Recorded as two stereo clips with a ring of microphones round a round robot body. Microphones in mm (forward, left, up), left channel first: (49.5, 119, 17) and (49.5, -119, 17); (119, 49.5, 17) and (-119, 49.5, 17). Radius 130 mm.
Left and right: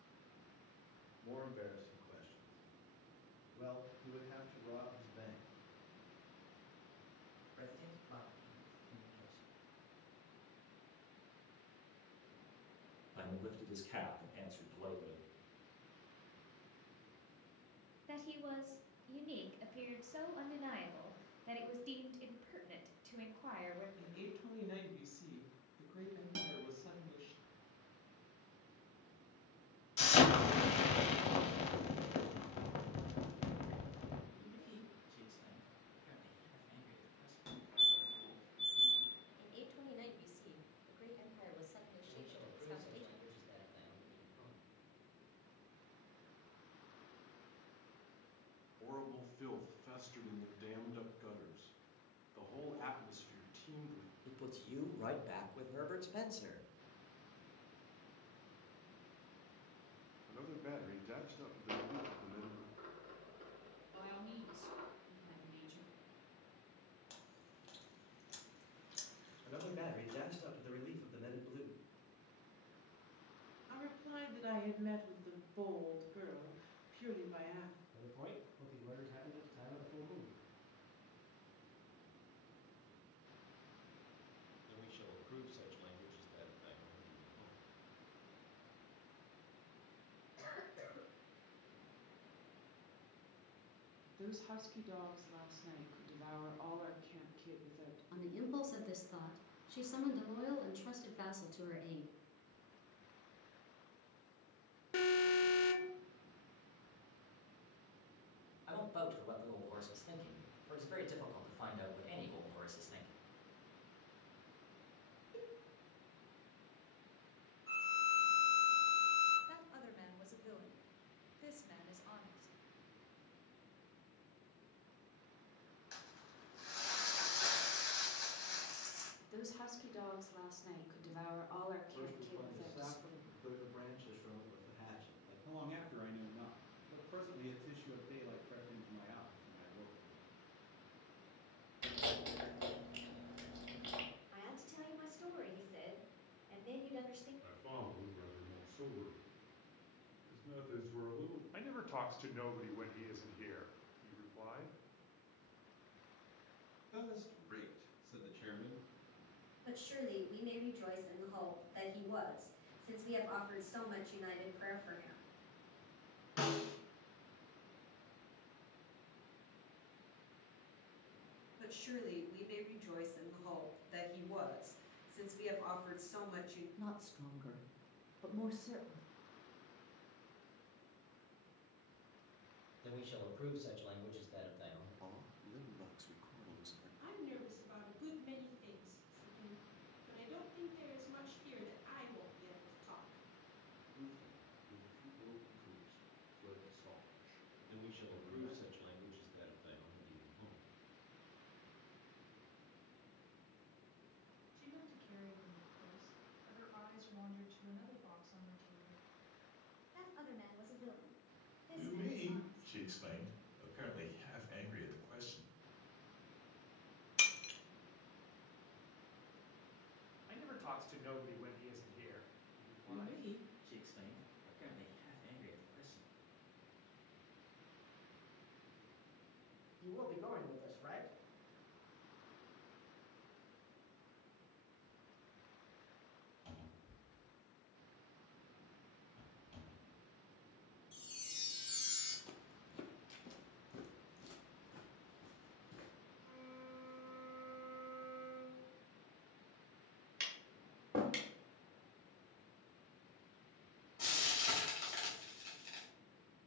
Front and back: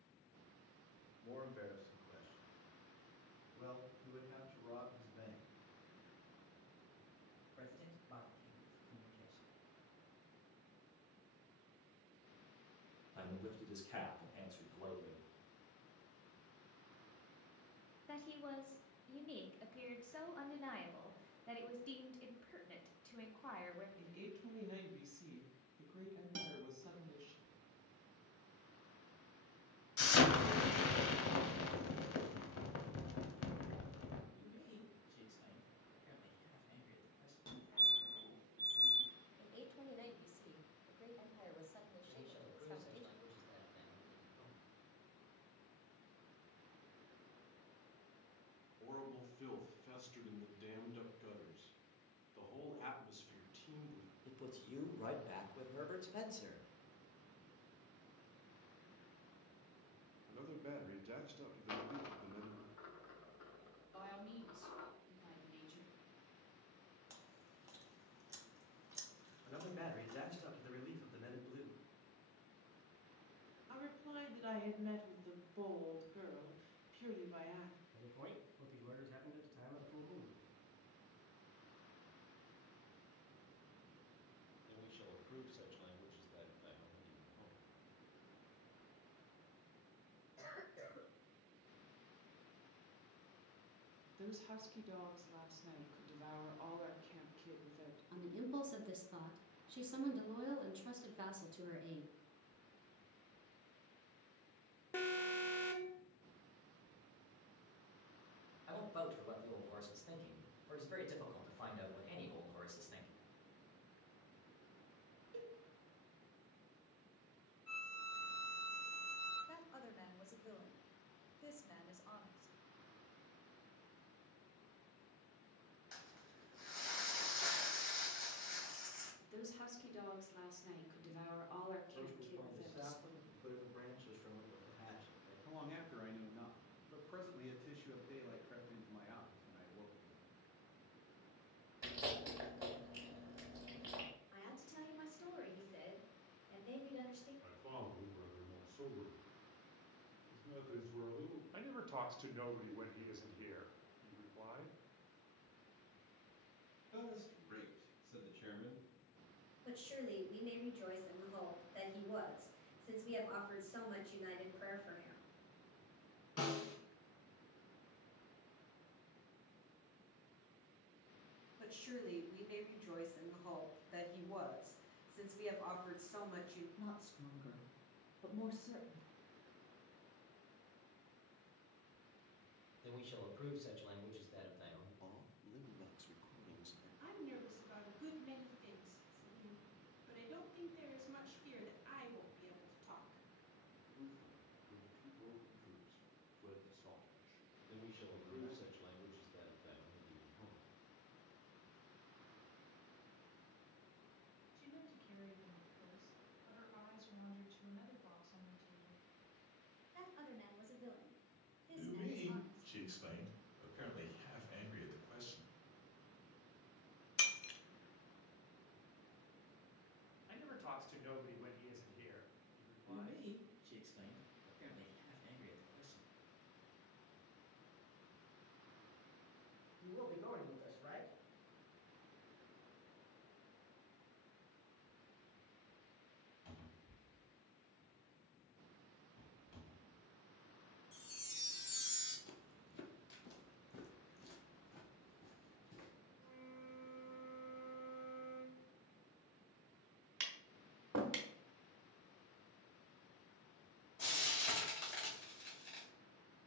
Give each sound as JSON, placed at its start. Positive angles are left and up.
{"t": 1.2, "sound": "a man speaking", "azimuth_deg": 30, "distance_m": 1.2}
{"t": 7.5, "sound": "a man speaking", "azimuth_deg": -70, "distance_m": 1.9}
{"t": 13.2, "sound": "a man speaking", "azimuth_deg": 45, "distance_m": 3.0}
{"t": 18.1, "sound": "a woman speaking", "azimuth_deg": -80, "distance_m": 0.7}
{"t": 24.0, "sound": "a woman speaking", "azimuth_deg": 120, "distance_m": 1.0}
{"t": 26.4, "sound": "a guitar", "azimuth_deg": -130, "distance_m": 0.5}
{"t": 30.0, "sound": "an explosion", "azimuth_deg": 25, "distance_m": 0.8}
{"t": 34.3, "sound": "a man speaking", "azimuth_deg": 40, "distance_m": 2.5}
{"t": 37.5, "sound": "a fire alarm", "azimuth_deg": 0, "distance_m": 1.5}
{"t": 39.4, "sound": "a woman speaking", "azimuth_deg": 75, "distance_m": 0.9}
{"t": 42.1, "sound": "a man speaking", "azimuth_deg": 35, "distance_m": 1.9}
{"t": 48.8, "sound": "a man speaking", "azimuth_deg": 20, "distance_m": 1.1}
{"t": 54.2, "sound": "a man speaking", "azimuth_deg": 50, "distance_m": 0.9}
{"t": 60.3, "sound": "a man speaking", "azimuth_deg": -160, "distance_m": 0.6}
{"t": 61.7, "sound": "a dropped coin", "azimuth_deg": -30, "distance_m": 0.8}
{"t": 63.9, "sound": "a woman speaking", "azimuth_deg": -95, "distance_m": 1.3}
{"t": 67.1, "sound": "chewing", "azimuth_deg": 115, "distance_m": 0.9}
{"t": 69.5, "sound": "a man speaking", "azimuth_deg": 30, "distance_m": 2.5}
{"t": 73.7, "sound": "a woman speaking", "azimuth_deg": -125, "distance_m": 0.8}
{"t": 77.9, "sound": "a man speaking", "azimuth_deg": -155, "distance_m": 1.2}
{"t": 84.7, "sound": "a man speaking", "azimuth_deg": 65, "distance_m": 1.0}
{"t": 90.4, "sound": "a cough", "azimuth_deg": 45, "distance_m": 1.3}
{"t": 94.1, "sound": "a woman speaking", "azimuth_deg": -140, "distance_m": 0.6}
{"t": 98.1, "sound": "a woman speaking", "azimuth_deg": 120, "distance_m": 0.8}
{"t": 104.9, "sound": "an alarm", "azimuth_deg": 80, "distance_m": 0.6}
{"t": 108.7, "sound": "a man speaking", "azimuth_deg": 40, "distance_m": 2.5}
{"t": 115.3, "sound": "a cowbell", "azimuth_deg": 175, "distance_m": 0.5}
{"t": 117.7, "sound": "a violin", "azimuth_deg": 15, "distance_m": 2.5}
{"t": 119.5, "sound": "a woman speaking", "azimuth_deg": 75, "distance_m": 0.8}
{"t": 125.9, "sound": "crumpling", "azimuth_deg": 50, "distance_m": 2.0}
{"t": 129.2, "sound": "a woman speaking", "azimuth_deg": 25, "distance_m": 1.1}
{"t": 131.9, "sound": "a man speaking", "azimuth_deg": 25, "distance_m": 2.5}
{"t": 135.4, "sound": "a man speaking", "azimuth_deg": -85, "distance_m": 0.7}
{"t": 141.8, "sound": "chewing", "azimuth_deg": -100, "distance_m": 1.0}
{"t": 144.3, "sound": "a woman speaking", "azimuth_deg": -35, "distance_m": 1.6}
{"t": 147.4, "sound": "a man speaking", "azimuth_deg": -95, "distance_m": 1.6}
{"t": 151.5, "sound": "a man speaking", "azimuth_deg": 155, "distance_m": 0.6}
{"t": 156.9, "sound": "a man speaking", "azimuth_deg": 45, "distance_m": 2.5}
{"t": 159.7, "sound": "a woman speaking", "azimuth_deg": -65, "distance_m": 1.8}
{"t": 166.4, "sound": "a snare drum", "azimuth_deg": 60, "distance_m": 1.9}
{"t": 171.6, "sound": "a woman speaking", "azimuth_deg": 70, "distance_m": 1.2}
{"t": 176.8, "sound": "a woman speaking", "azimuth_deg": 0, "distance_m": 0.7}
{"t": 182.8, "sound": "a man speaking", "azimuth_deg": 25, "distance_m": 2.5}
{"t": 185.0, "sound": "a man speaking", "azimuth_deg": -30, "distance_m": 0.6}
{"t": 187.0, "sound": "a woman speaking", "azimuth_deg": -140, "distance_m": 1.5}
{"t": 193.9, "sound": "a man speaking", "azimuth_deg": -75, "distance_m": 1.2}
{"t": 197.7, "sound": "a man speaking", "azimuth_deg": -75, "distance_m": 1.3}
{"t": 204.6, "sound": "a woman speaking", "azimuth_deg": -40, "distance_m": 1.9}
{"t": 209.9, "sound": "a woman speaking", "azimuth_deg": -160, "distance_m": 0.8}
{"t": 211.8, "sound": "a man speaking", "azimuth_deg": -10, "distance_m": 2.0}
{"t": 217.2, "sound": "breaking glass", "azimuth_deg": 25, "distance_m": 0.7}
{"t": 220.3, "sound": "a man speaking", "azimuth_deg": -15, "distance_m": 1.3}
{"t": 222.9, "sound": "a man speaking", "azimuth_deg": 165, "distance_m": 1.3}
{"t": 229.8, "sound": "a man speaking", "azimuth_deg": 0, "distance_m": 2.5}
{"t": 236.4, "sound": "a cupboard door", "azimuth_deg": -25, "distance_m": 1.6}
{"t": 240.9, "sound": "a chime", "azimuth_deg": 25, "distance_m": 1.8}
{"t": 242.3, "sound": "footsteps", "azimuth_deg": 5, "distance_m": 0.7}
{"t": 246.2, "sound": "a flute", "azimuth_deg": 20, "distance_m": 2.5}
{"t": 250.2, "sound": "tapping", "azimuth_deg": -140, "distance_m": 0.9}
{"t": 254.0, "sound": "frying", "azimuth_deg": 40, "distance_m": 2.0}